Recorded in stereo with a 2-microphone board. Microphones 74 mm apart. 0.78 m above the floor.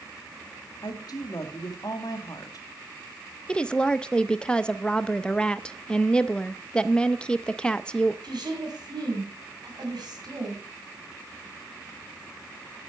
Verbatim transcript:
I do love you with all my heart. It is largely because of Robber the Rat and Nibbler that men keep the cats you. You should have seen. I understood.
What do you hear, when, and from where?
0.8 s a woman speaking: 60° left (ahead or behind), 1.9 m
3.5 s a woman speaking: 15° left (ahead or behind), 0.5 m
8.2 s a woman speaking: 70° right (ahead or behind), 5.5 m